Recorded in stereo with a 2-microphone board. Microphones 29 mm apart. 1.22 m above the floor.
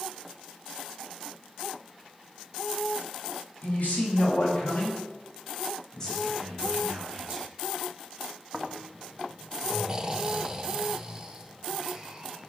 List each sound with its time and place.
3.6 s a man speaking: 70° left (ahead or behind), 3 m; by 7.4 s 25° right (ahead or behind), 1.9 m
8.5 s snoring: 25° right (ahead or behind), 0.6 m